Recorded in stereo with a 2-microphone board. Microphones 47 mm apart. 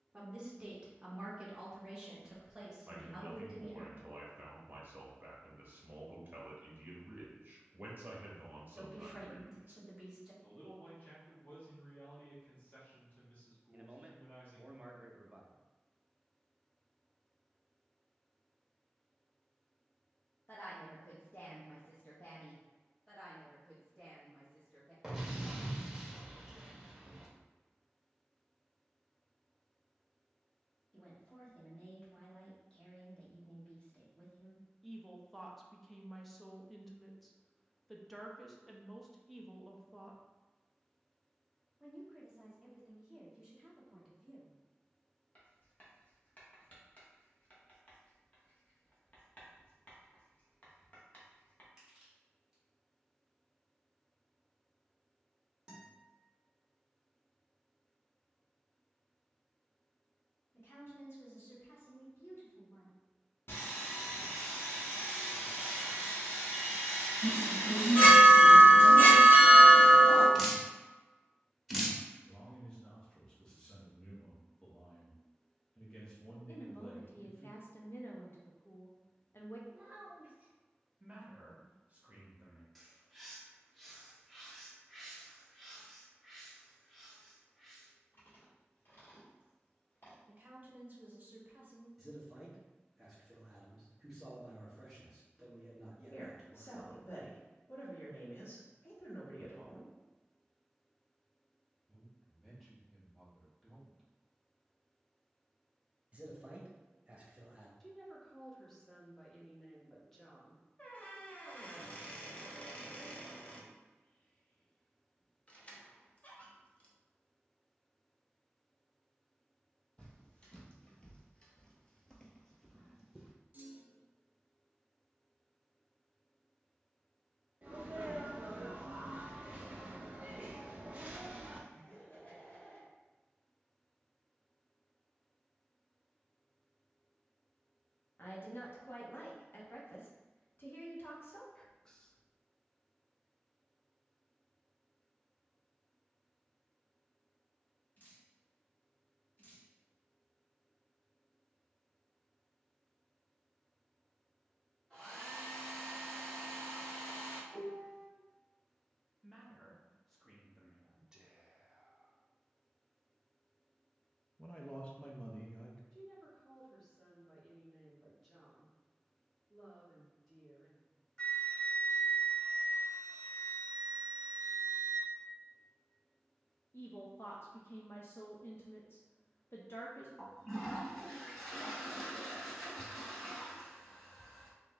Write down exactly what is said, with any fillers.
From this date, a marked alteration took place I in the knew outward nothing more demeanor. until I found myself back in the small hotel at Indian Ridge, whence I had gone "Don't some be time frightened," said the Beast. The little white jacket was in reality a concession to Missus In a Gould's moment, humanizing more humor. Margaret revived. But I never could stand my sister Fanny. But I never could stand my sister Fanny. He went forth in a May twilight, carrying the evening beefsteak with him. Evil thoughts became my sole intimates, the darkest and most evil of thought. When you criticize everything you hear, you should have a point of view. The countenance was a surpassingly beautiful one. Long in his nostrils was the scent of Numa, the lion, and against one naked leg... In a moment he had cast a minnow into the pool, and went... Loud! Matter, screamed the man. The countenance was a surpassingly... Is it a fight? Asked Phil Adams, who saw by our freshness that we had not yet Here, got to work. Sally, Betty, whatever your name is, ain't there nobody at home? Don't mention him, Mother, don't. Is it a fight? Asked Phil Adams. She never called her son by any name but John. I did not quite like, at breakfast, to hear you talk so... Matter, screamed the man. Dare. When I lost my money, I... She never called her son by any name but John. Love and dear and... Evil thoughts became my sole intimates, the darkest...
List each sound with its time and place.
0.1 s a woman speaking: 20° right (ahead or behind), 1.3 m; by 3.9 s 5° right (ahead or behind), 1.7 m
2.9 s a man speaking: 45° right (ahead or behind), 0.9 m
8.8 s a woman speaking: 15° right (ahead or behind), 1.3 m
10.4 s a man speaking: 35° left (ahead or behind), 1.6 m
13.7 s a man speaking: 25° right (ahead or behind), 0.6 m
20.5 s a woman speaking: 50° left (ahead or behind), 0.7 m
23.1 s a woman speaking: 10° left (ahead or behind), 1.4 m
25.0 s an explosion: 10° right (ahead or behind), 0.9 m
30.9 s a woman speaking: 20° left (ahead or behind), 1.7 m
34.8 s a woman speaking: centre (ahead or behind), 0.6 m
41.8 s a woman speaking: 15° right (ahead or behind), 1.3 m
45.4 s writing: 35° left (ahead or behind), 1.0 m
51.8 s crushing: 15° right (ahead or behind), 1.6 m
55.7 s a guitar: 25° right (ahead or behind), 1.4 m
60.5 s a woman speaking: 70° left (ahead or behind), 1.9 m
63.5 s sawing: 65° left (ahead or behind), 1.4 m
67.2 s a chime: 45° left (ahead or behind), 2.0 m
70.3 s dripping: 5° left (ahead or behind), 0.9 m
72.2 s a man speaking: 15° left (ahead or behind), 1.1 m
76.5 s a woman speaking: 55° left (ahead or behind), 0.7 m
79.7 s a child speaking: 40° right (ahead or behind), 1.9 m
81.0 s a man speaking: 35° right (ahead or behind), 1.2 m
82.8 s a bird: 5° left (ahead or behind), 0.8 m
88.1 s chewing: 55° left (ahead or behind), 1.9 m
90.3 s a woman speaking: 40° right (ahead or behind), 1.0 m
92.0 s a man speaking: 5° right (ahead or behind), 1.1 m
96.1 s a woman speaking: 60° left (ahead or behind), 1.4 m
101.9 s a man speaking: centre (ahead or behind), 1.3 m
106.1 s a man speaking: 25° right (ahead or behind), 0.9 m
107.8 s a woman speaking: 10° left (ahead or behind), 0.9 m
110.8 s a squeak: 30° left (ahead or behind), 0.7 m
115.5 s keys jangling: 35° left (ahead or behind), 0.7 m
120.0 s footsteps: 20° left (ahead or behind), 1.4 m; by 123.4 s centre (ahead or behind), 1.3 m
123.5 s a clunk: 40° right (ahead or behind), 0.5 m
127.6 s a sneeze: 30° right (ahead or behind), 0.5 m
131.7 s laughter: 35° left (ahead or behind), 1.5 m
138.2 s a woman speaking: 55° left (ahead or behind), 0.9 m
141.5 s whispering: 15° left (ahead or behind), 0.6 m
148.0 s dripping: 40° left (ahead or behind), 1.1 m
154.9 s a hair dryer: 10° left (ahead or behind), 1.7 m
157.5 s a piano: 5° left (ahead or behind), 1.9 m
159.2 s a man speaking: centre (ahead or behind), 1.1 m
161.1 s whispering: 15° right (ahead or behind), 0.8 m
164.4 s a man speaking: 25° left (ahead or behind), 0.5 m
165.9 s a woman speaking: 5° left (ahead or behind), 1.0 m
171.2 s a flute: 20° left (ahead or behind), 0.7 m
176.7 s a woman speaking: 60° left (ahead or behind), 0.5 m
180.2 s a toilet flushing: 5° left (ahead or behind), 2.0 m